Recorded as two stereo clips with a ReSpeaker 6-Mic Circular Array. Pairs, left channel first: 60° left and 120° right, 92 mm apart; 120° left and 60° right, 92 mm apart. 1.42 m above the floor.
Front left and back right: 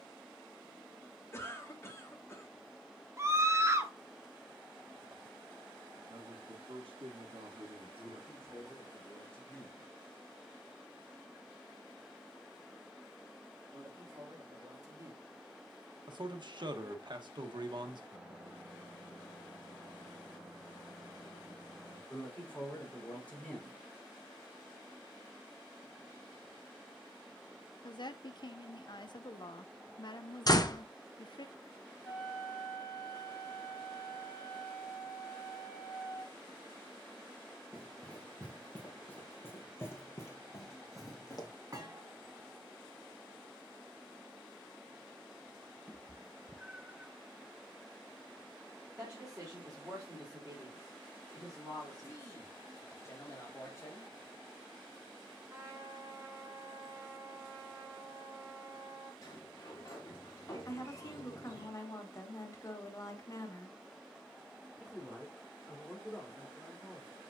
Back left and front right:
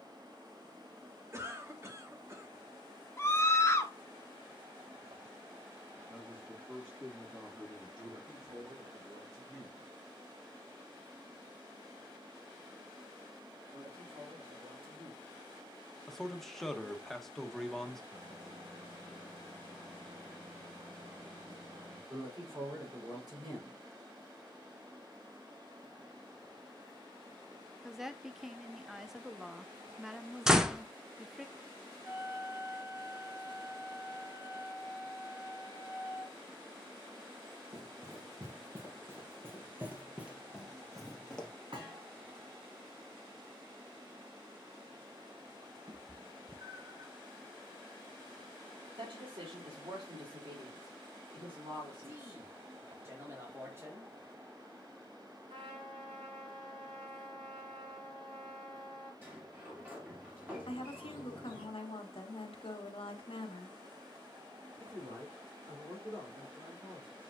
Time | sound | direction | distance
1.3 | a cough | straight ahead | 1.6 m
3.2 | a scream | straight behind | 1.2 m
6.1 | a man speaking | 135° right | 2.5 m
8.0 | a woman speaking | 20° right | 5 m
13.7 | a woman speaking | 70° right | 2 m
16.1 | a man speaking | 155° right | 1.1 m
18.1 | a microwave | 40° right | 3.5 m
22.1 | a woman speaking | 15° right | 4 m
27.8 | a woman speaking | 25° left | 0.6 m
30.5 | a door slam | 20° left | 0.7 m
32.0 | a flute | straight ahead | 4.5 m
37.7 | running footsteps | 20° right | 3 m
41.7 | a thud | 70° right | 3 m
45.9 | a cat meowing | 50° right | 0.7 m
49.0 | a woman speaking | 45° right | 3 m
52.0 | a man speaking | straight ahead | 2.5 m
55.5 | a trumpet | 55° right | 3.5 m
59.2 | a sliding door | 10° left | 3 m
60.7 | a woman speaking | 115° left | 1.6 m
64.8 | a man speaking | 35° right | 2.5 m